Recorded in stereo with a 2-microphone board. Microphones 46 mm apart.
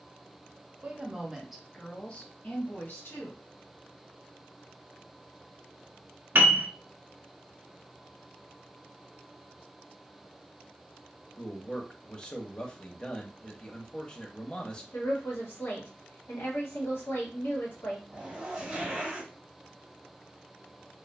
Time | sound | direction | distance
0.8 | a woman speaking | 30° right (ahead or behind) | 0.9 m
6.3 | a piano | 60° right (ahead or behind) | 0.5 m
11.4 | a man speaking | 25° left (ahead or behind) | 0.6 m
14.9 | a woman speaking | 60° left (ahead or behind) | 1.0 m
18.1 | a zipper | 15° right (ahead or behind) | 1.6 m